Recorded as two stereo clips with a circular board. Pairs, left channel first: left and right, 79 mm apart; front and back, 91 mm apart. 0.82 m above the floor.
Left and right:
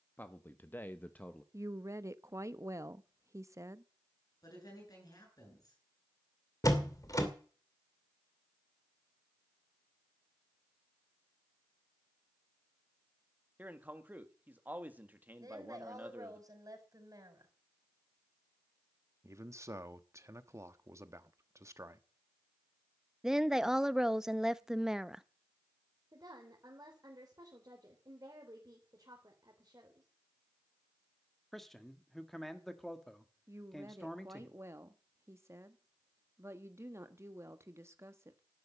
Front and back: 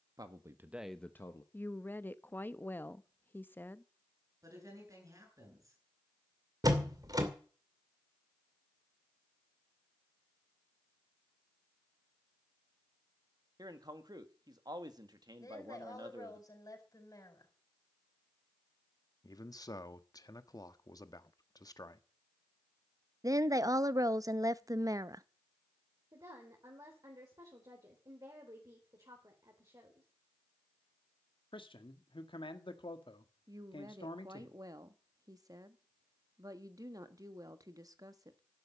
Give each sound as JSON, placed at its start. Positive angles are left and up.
{"t": 0.2, "sound": "a man speaking", "azimuth_deg": 150, "distance_m": 1.6}
{"t": 1.5, "sound": "a woman speaking", "azimuth_deg": -60, "distance_m": 0.8}
{"t": 4.4, "sound": "a woman speaking", "azimuth_deg": 125, "distance_m": 9.0}
{"t": 6.6, "sound": "a door slam", "azimuth_deg": 135, "distance_m": 2.5}
{"t": 13.6, "sound": "a man speaking", "azimuth_deg": -155, "distance_m": 1.6}
{"t": 15.4, "sound": "a woman speaking", "azimuth_deg": -50, "distance_m": 5.5}
{"t": 19.2, "sound": "a man speaking", "azimuth_deg": -45, "distance_m": 1.2}
{"t": 23.2, "sound": "a woman speaking", "azimuth_deg": -170, "distance_m": 0.6}
{"t": 26.1, "sound": "a woman speaking", "azimuth_deg": -135, "distance_m": 3.5}
{"t": 31.5, "sound": "a man speaking", "azimuth_deg": 0, "distance_m": 1.6}
{"t": 33.5, "sound": "a woman speaking", "azimuth_deg": -140, "distance_m": 1.4}